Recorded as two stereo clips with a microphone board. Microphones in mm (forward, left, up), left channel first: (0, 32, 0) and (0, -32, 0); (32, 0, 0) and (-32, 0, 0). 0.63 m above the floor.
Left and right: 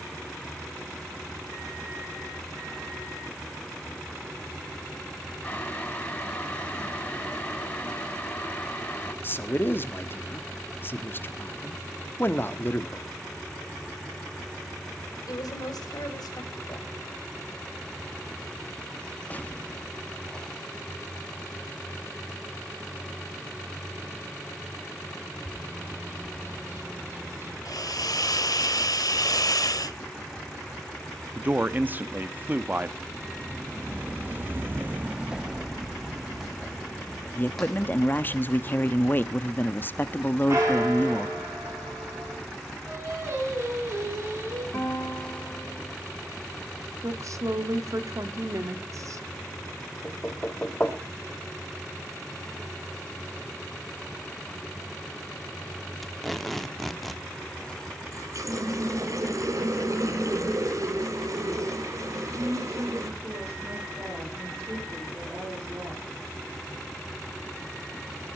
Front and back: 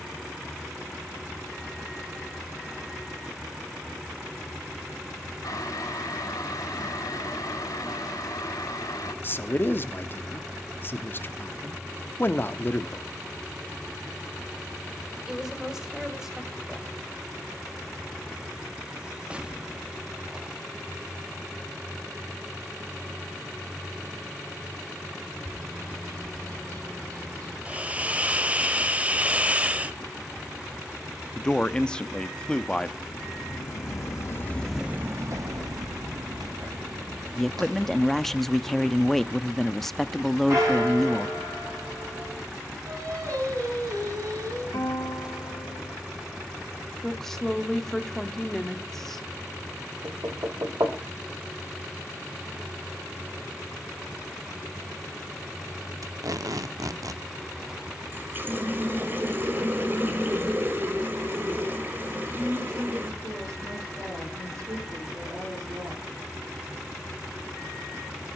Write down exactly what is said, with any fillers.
"So it is, my dear," said Mister Pocket, when not literally. It was a most terrible spectacle. The door instantly flew wide. The equipment and rations we carried in weight would have been a respectable load for a mule. Cook slowly for twenty minutes.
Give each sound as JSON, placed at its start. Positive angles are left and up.
{"t": 5.4, "sound": "boiling", "azimuth_deg": 30, "distance_m": 6.0}
{"t": 9.2, "sound": "a man speaking", "azimuth_deg": 45, "distance_m": 1.2}
{"t": 15.3, "sound": "a woman speaking", "azimuth_deg": 100, "distance_m": 3.5}
{"t": 19.3, "sound": "an explosion", "azimuth_deg": 125, "distance_m": 1.2}
{"t": 25.4, "sound": "a bird", "azimuth_deg": -145, "distance_m": 5.5}
{"t": 27.6, "sound": "a hiss", "azimuth_deg": 110, "distance_m": 1.0}
{"t": 31.4, "sound": "a man speaking", "azimuth_deg": -65, "distance_m": 0.8}
{"t": 33.0, "sound": "footsteps", "azimuth_deg": -10, "distance_m": 2.5}
{"t": 37.4, "sound": "a man speaking", "azimuth_deg": 85, "distance_m": 0.6}
{"t": 40.5, "sound": "a bell", "azimuth_deg": -135, "distance_m": 8.5}
{"t": 42.9, "sound": "singing", "azimuth_deg": -140, "distance_m": 6.0}
{"t": 44.7, "sound": "a guitar", "azimuth_deg": 35, "distance_m": 6.0}
{"t": 47.0, "sound": "a woman speaking", "azimuth_deg": -85, "distance_m": 1.4}
{"t": 50.0, "sound": "knocking", "azimuth_deg": 155, "distance_m": 2.5}
{"t": 56.0, "sound": "tape being pulled", "azimuth_deg": 180, "distance_m": 0.9}
{"t": 58.1, "sound": "a running tap", "azimuth_deg": -120, "distance_m": 1.8}
{"t": 62.1, "sound": "a woman speaking", "azimuth_deg": -140, "distance_m": 9.5}